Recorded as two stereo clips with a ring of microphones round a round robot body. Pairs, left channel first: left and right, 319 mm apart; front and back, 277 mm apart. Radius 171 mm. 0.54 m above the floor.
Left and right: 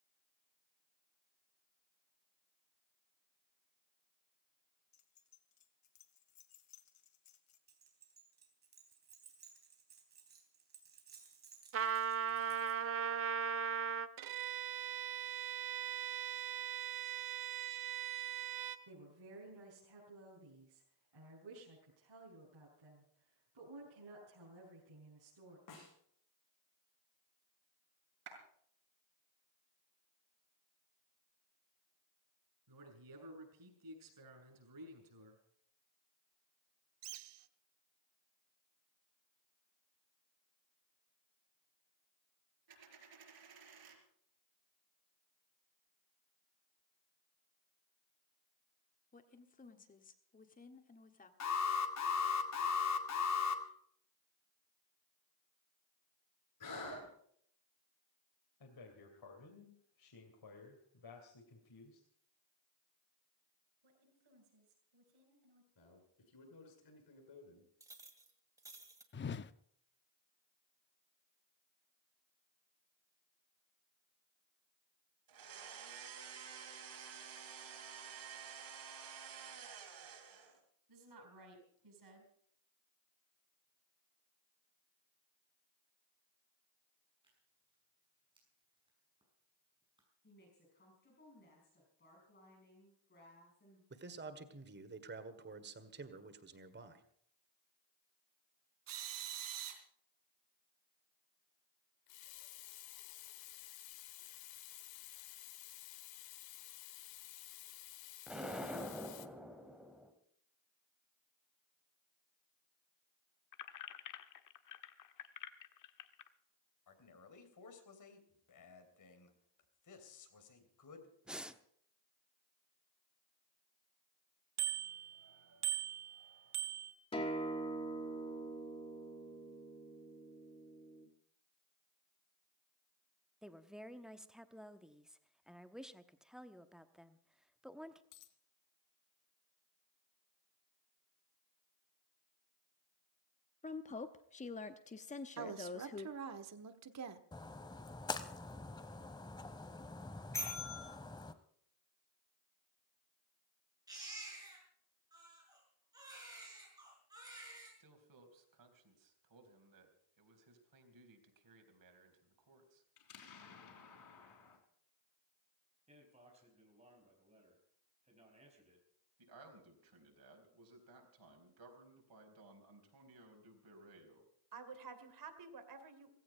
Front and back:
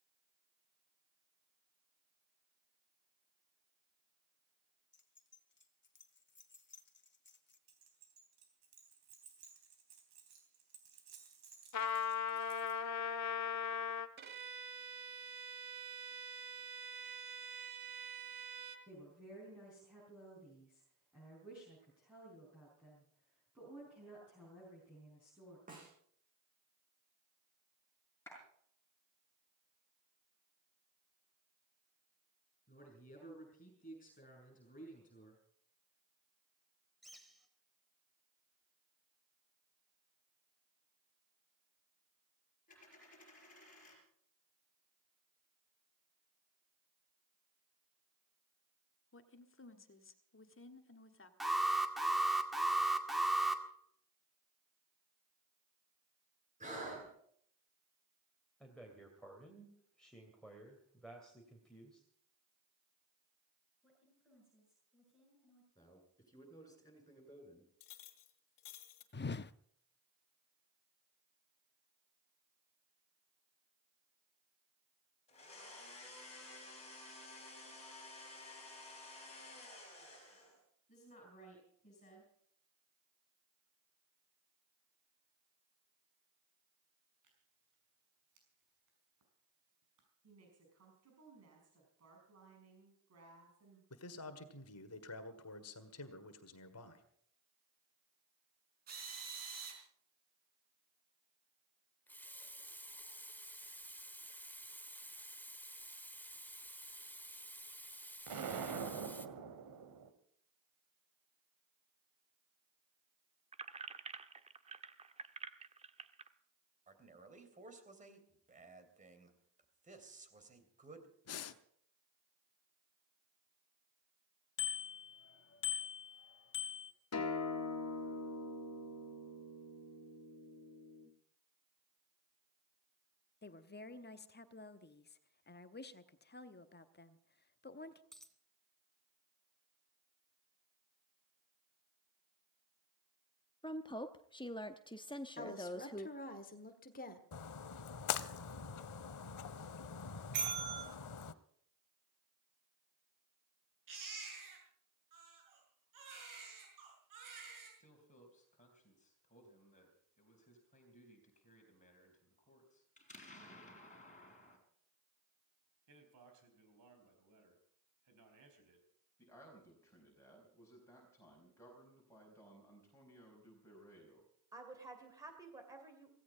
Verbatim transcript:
They were very nice tableaux, these, and I wish I could tell you about them, but one cannot tell everything in a story. Nor did he ever repeat the experiment of reading to her. What influences within and without? I beg your pardon, she inquired, vastly confused. What influences within and without? Now, if you had noticed anything about him. This is not right, he said. He makes a comfortable nest of bark lining, grass, and... With this object in view, they traveled towards some timber which was nearby. Ordinarily, force was a bad thing, but this was a good... They were very nice tableaux, these, and I wish I could tell you about them, but one can... From Pope, she learnt to censure Alice those who... Alice rubbed her eyes and looked again. Still, Philip's conscience told him that it was his plain duty to carry the matter into the courts. Kenneth Fox had been alarmed by the letter, had not answered it. The island of Trinidad was at that time governed by Don Antonio de Berreo. I would have you happy wherever you...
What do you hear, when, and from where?
4.9 s keys jangling: 50° left, 2.0 m
7.7 s keys jangling: 150° right, 3.5 m
11.7 s a trumpet: 40° right, 0.6 m
14.2 s a violin: 120° right, 1.0 m
18.9 s a woman speaking: 95° right, 5 m
25.7 s a snare drum: 120° left, 7.5 m
28.3 s a clap: 85° right, 6.5 m
32.7 s a man speaking: 65° right, 6 m
37.0 s a bird: 90° right, 0.8 m
42.7 s a dropped coin: 65° right, 4 m
49.1 s a woman speaking: 30° left, 1.6 m
51.4 s an alarm: 90° left, 2 m
56.6 s breathing: 115° left, 9.5 m
58.6 s a man speaking: 85° left, 3 m
63.8 s a woman speaking: 90° right, 7 m
65.8 s a man speaking: 75° left, 7 m
67.8 s a clink: 10° right, 1.8 m
69.1 s a whoosh: 45° left, 0.6 m
75.3 s a blender: 70° right, 4.5 m
80.9 s a woman speaking: 70° right, 6 m
87.2 s tearing paper: 165° right, 6 m
90.2 s a woman speaking: 150° left, 5.5 m
93.9 s a man speaking: 35° right, 1.7 m
98.9 s a drill: 115° right, 3.5 m
102.1 s a running tap: 85° left, 1.3 m
108.3 s an explosion: straight behind, 1.6 m
113.5 s keys jangling: 115° left, 1.0 m
116.9 s a man speaking: 120° left, 3.5 m
121.2 s breathing: 5° right, 0.8 m
124.6 s a bicycle bell: 50° right, 2.5 m
127.1 s a guitar: 20° left, 2.5 m
133.4 s a woman speaking: 5° right, 1.0 m
138.1 s a dropped coin: 90° left, 1.9 m
143.6 s a woman speaking: 55° left, 0.9 m
145.4 s a woman speaking: 60° right, 1.3 m
147.3 s a splash: 15° left, 0.6 m
150.3 s a bell: 170° left, 7.5 m
153.9 s a baby crying: 170° right, 6.5 m
157.8 s a man speaking: 65° right, 3 m
163.0 s an explosion: 65° left, 3.5 m
165.9 s a man speaking: 160° right, 4.5 m
169.2 s a man speaking: 80° right, 4.5 m
174.5 s a woman speaking: 100° right, 2.5 m